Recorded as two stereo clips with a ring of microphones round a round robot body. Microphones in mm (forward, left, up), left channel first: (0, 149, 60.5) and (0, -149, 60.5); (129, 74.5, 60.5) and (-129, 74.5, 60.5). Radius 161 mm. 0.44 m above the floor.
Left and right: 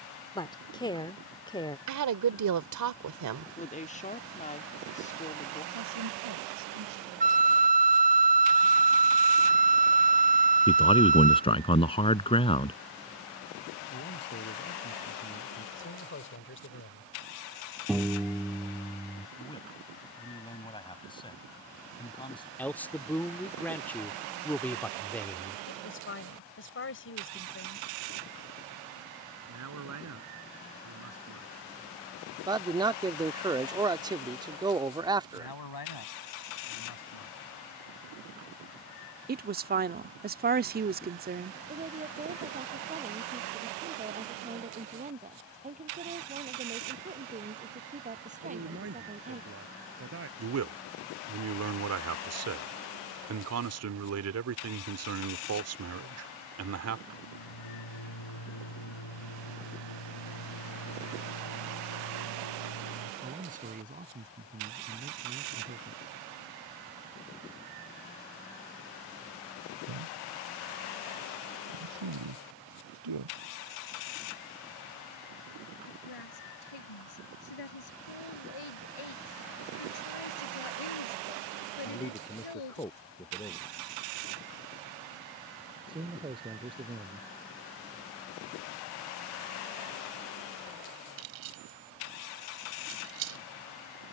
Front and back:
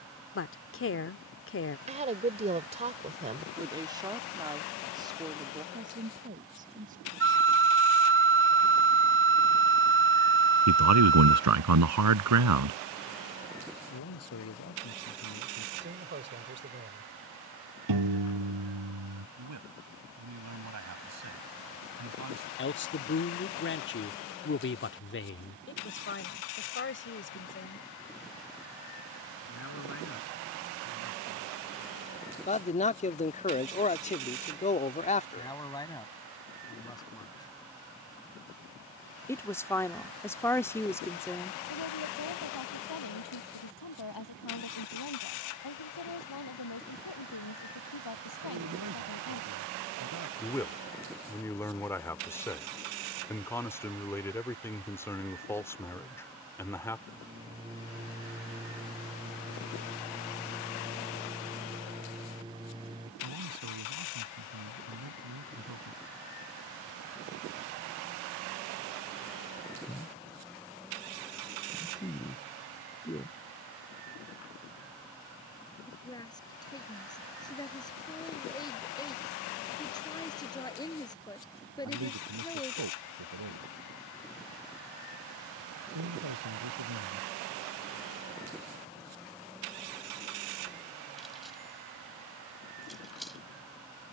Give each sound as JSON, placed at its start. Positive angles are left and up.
{"t": 0.3, "sound": "a woman speaking", "azimuth_deg": 20}
{"t": 1.9, "sound": "a woman speaking", "azimuth_deg": -115}
{"t": 3.6, "sound": "a woman speaking", "azimuth_deg": 120}
{"t": 5.7, "sound": "a woman speaking", "azimuth_deg": -115}
{"t": 7.2, "sound": "a flute", "azimuth_deg": -150}
{"t": 10.7, "sound": "a man speaking", "azimuth_deg": 165}
{"t": 13.9, "sound": "a man speaking", "azimuth_deg": 30}
{"t": 15.8, "sound": "a man speaking", "azimuth_deg": 135}
{"t": 17.9, "sound": "a piano", "azimuth_deg": 180}
{"t": 19.4, "sound": "a man speaking", "azimuth_deg": 165}
{"t": 22.6, "sound": "a man speaking", "azimuth_deg": 5}
{"t": 25.7, "sound": "a woman speaking", "azimuth_deg": 40}
{"t": 29.5, "sound": "a man speaking", "azimuth_deg": -50}
{"t": 32.5, "sound": "a man speaking", "azimuth_deg": -25}
{"t": 35.3, "sound": "a man speaking", "azimuth_deg": 75}
{"t": 39.3, "sound": "a woman speaking", "azimuth_deg": -70}
{"t": 41.7, "sound": "a woman speaking", "azimuth_deg": -20}
{"t": 48.4, "sound": "a man speaking", "azimuth_deg": -140}
{"t": 50.4, "sound": "a man speaking", "azimuth_deg": -80}
{"t": 57.1, "sound": "a microwave", "azimuth_deg": 105}
{"t": 63.2, "sound": "a man speaking", "azimuth_deg": -155}
{"t": 69.9, "sound": "a man speaking", "azimuth_deg": -80}
{"t": 75.9, "sound": "a woman speaking", "azimuth_deg": 75}
{"t": 81.8, "sound": "a man speaking", "azimuth_deg": 170}
{"t": 85.9, "sound": "a man speaking", "azimuth_deg": -165}
{"t": 91.2, "sound": "keys jangling", "azimuth_deg": -90}